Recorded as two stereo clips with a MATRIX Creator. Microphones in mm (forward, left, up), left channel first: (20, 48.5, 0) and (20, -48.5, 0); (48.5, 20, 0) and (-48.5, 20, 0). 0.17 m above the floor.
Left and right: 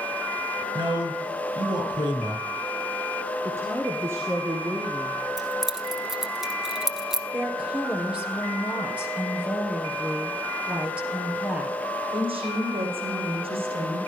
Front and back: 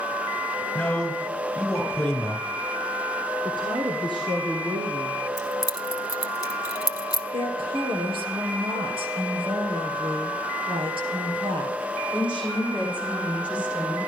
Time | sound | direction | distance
0.8 | a man speaking | 80° right | 3 m
3.5 | a woman speaking | 150° right | 2.5 m
5.4 | keys jangling | 5° right | 1.2 m
7.3 | a woman speaking | 165° right | 3 m
12.1 | a woman speaking | 100° right | 6.5 m